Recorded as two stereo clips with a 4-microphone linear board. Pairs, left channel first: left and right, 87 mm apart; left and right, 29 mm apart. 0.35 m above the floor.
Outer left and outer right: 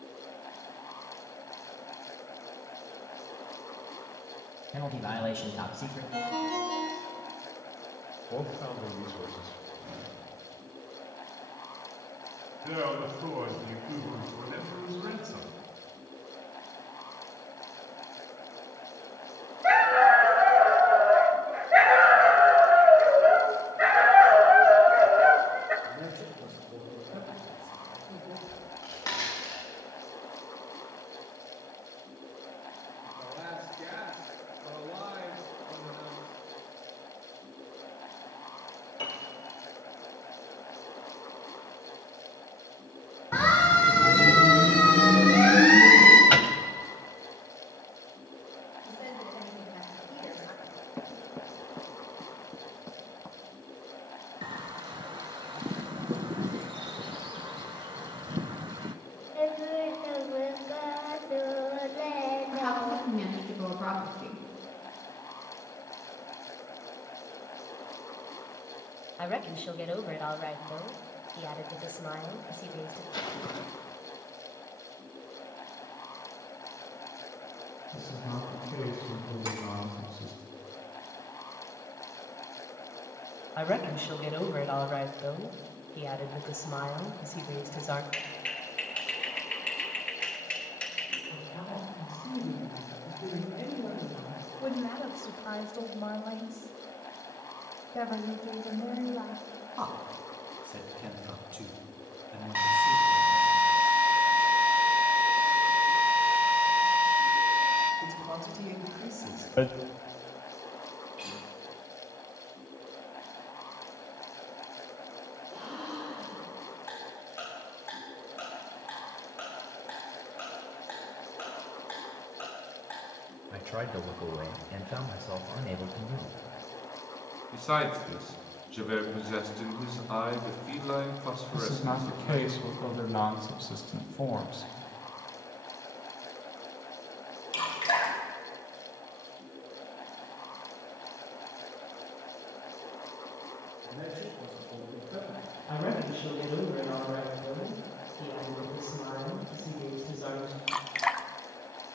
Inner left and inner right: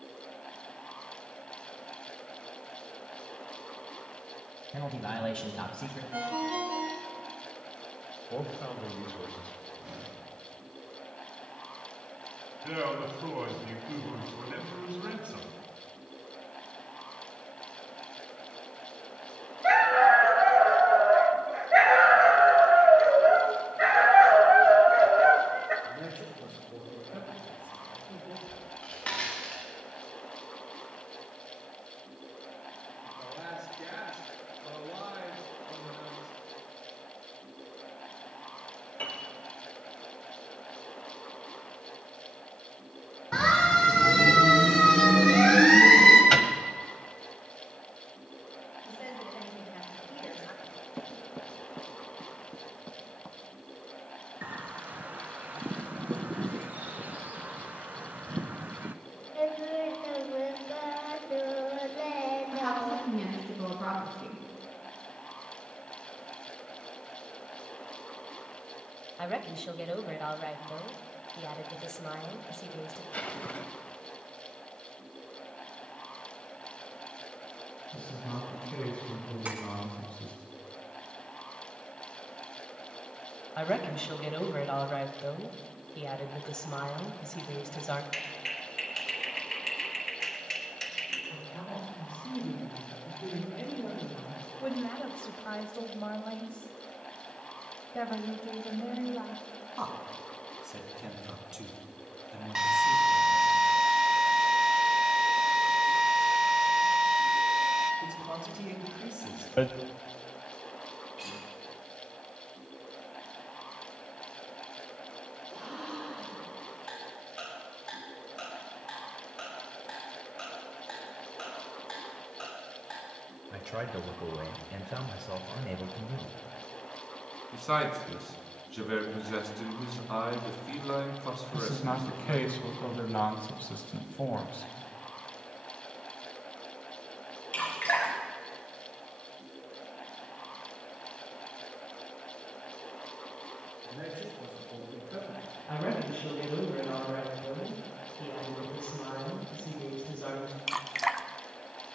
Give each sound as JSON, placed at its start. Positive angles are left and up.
{"t": 4.7, "sound": "a man speaking", "side_deg": 20, "distance_m": 2.0}
{"t": 6.1, "sound": "a ringtone", "side_deg": -75, "distance_m": 3.5}
{"t": 8.3, "sound": "a man speaking", "side_deg": 50, "distance_m": 2.0}
{"t": 9.7, "sound": "a whoosh", "side_deg": -35, "distance_m": 5.5}
{"t": 12.6, "sound": "a man speaking", "side_deg": -50, "distance_m": 4.0}
{"t": 19.6, "sound": "a dog barking", "side_deg": -15, "distance_m": 1.9}
{"t": 25.9, "sound": "a man speaking", "side_deg": -80, "distance_m": 6.0}
{"t": 28.5, "sound": "a crack", "side_deg": 45, "distance_m": 9.0}
{"t": 33.0, "sound": "a woman speaking", "side_deg": -25, "distance_m": 3.5}
{"t": 39.0, "sound": "a piano", "side_deg": 70, "distance_m": 5.0}
{"t": 43.3, "sound": "a siren", "side_deg": 30, "distance_m": 5.0}
{"t": 46.3, "sound": "a microwave", "side_deg": 20, "distance_m": 1.3}
{"t": 48.9, "sound": "a woman speaking", "side_deg": 70, "distance_m": 4.0}
{"t": 50.6, "sound": "knocking", "side_deg": 15, "distance_m": 2.0}
{"t": 54.4, "sound": "a bird", "side_deg": -80, "distance_m": 0.8}
{"t": 59.4, "sound": "singing", "side_deg": 25, "distance_m": 1.6}
{"t": 62.5, "sound": "a woman speaking", "side_deg": 10, "distance_m": 3.0}
{"t": 69.2, "sound": "a woman speaking", "side_deg": 20, "distance_m": 1.3}
{"t": 73.1, "sound": "a zipper", "side_deg": 60, "distance_m": 1.0}
{"t": 77.9, "sound": "a man speaking", "side_deg": 45, "distance_m": 6.5}
{"t": 79.5, "sound": "tapping", "side_deg": -70, "distance_m": 3.5}
{"t": 83.6, "sound": "a woman speaking", "side_deg": 30, "distance_m": 1.8}
{"t": 88.1, "sound": "a clap", "side_deg": 15, "distance_m": 4.0}
{"t": 91.3, "sound": "a woman speaking", "side_deg": 50, "distance_m": 6.0}
{"t": 94.6, "sound": "a woman speaking", "side_deg": 40, "distance_m": 1.9}
{"t": 99.8, "sound": "a man speaking", "side_deg": -20, "distance_m": 3.0}
{"t": 102.5, "sound": "a drill", "side_deg": -20, "distance_m": 1.7}
{"t": 108.0, "sound": "a man speaking", "side_deg": -40, "distance_m": 3.5}
{"t": 109.6, "sound": "hammering", "side_deg": 35, "distance_m": 0.8}
{"t": 111.2, "sound": "a guitar", "side_deg": -10, "distance_m": 5.5}
{"t": 115.5, "sound": "a gasp", "side_deg": 0, "distance_m": 7.5}
{"t": 116.9, "sound": "ticking", "side_deg": 30, "distance_m": 9.5}
{"t": 123.5, "sound": "a man speaking", "side_deg": -25, "distance_m": 1.0}
{"t": 127.5, "sound": "a man speaking", "side_deg": 10, "distance_m": 3.0}
{"t": 131.5, "sound": "a man speaking", "side_deg": 55, "distance_m": 1.9}
{"t": 137.5, "sound": "dripping", "side_deg": 75, "distance_m": 5.5}
{"t": 143.8, "sound": "a man speaking", "side_deg": -70, "distance_m": 4.5}
{"t": 145.7, "sound": "a woman speaking", "side_deg": 75, "distance_m": 5.5}
{"t": 150.7, "sound": "dripping", "side_deg": 10, "distance_m": 0.7}